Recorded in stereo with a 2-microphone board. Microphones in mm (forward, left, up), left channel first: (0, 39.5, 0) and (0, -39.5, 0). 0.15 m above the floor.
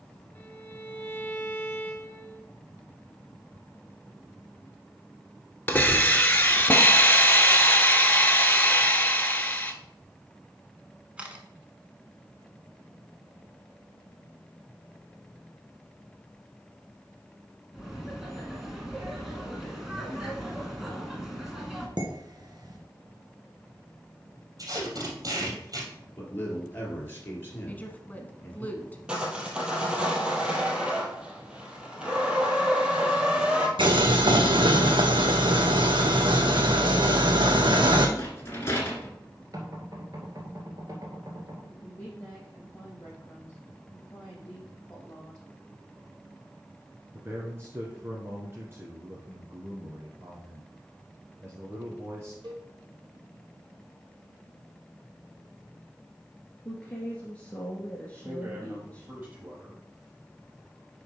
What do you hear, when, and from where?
0.3 s a violin: 15° left (ahead or behind), 1.7 m
5.7 s a hiss: 20° left (ahead or behind), 1.0 m
11.2 s a camera shutter: 15° right (ahead or behind), 1.2 m
17.7 s laughter: 5° right (ahead or behind), 1.2 m
22.0 s dishes clattering: 55° right (ahead or behind), 1.5 m
24.6 s tape being pulled: 45° right (ahead or behind), 2.5 m
26.2 s a man speaking: 25° left (ahead or behind), 3 m
27.7 s a woman speaking: 20° left (ahead or behind), 1.1 m
29.1 s sawing: 10° right (ahead or behind), 1.8 m
33.8 s boiling: 85° right, 1.5 m
38.2 s a rattle: 30° left (ahead or behind), 2 m
39.5 s knocking: 50° right (ahead or behind), 2 m
41.7 s a woman speaking: 15° left (ahead or behind), 5 m
47.1 s a man speaking: 30° right (ahead or behind), 1.6 m
52.4 s a cowbell: 70° right (ahead or behind), 2.5 m
56.6 s a woman speaking: 15° left (ahead or behind), 2 m
58.2 s a man speaking: 25° right (ahead or behind), 4 m